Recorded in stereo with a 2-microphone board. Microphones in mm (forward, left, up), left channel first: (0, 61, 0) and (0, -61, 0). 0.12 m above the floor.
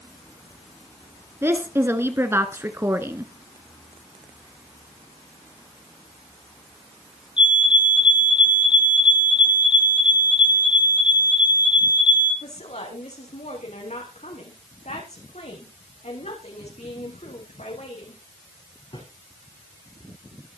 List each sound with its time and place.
1.4 s a woman speaking: 20° right (ahead or behind), 1.2 m
7.4 s a fire alarm: 45° left (ahead or behind), 6.5 m
12.4 s a woman speaking: 70° left (ahead or behind), 6 m
18.9 s a whoosh: 45° left (ahead or behind), 5 m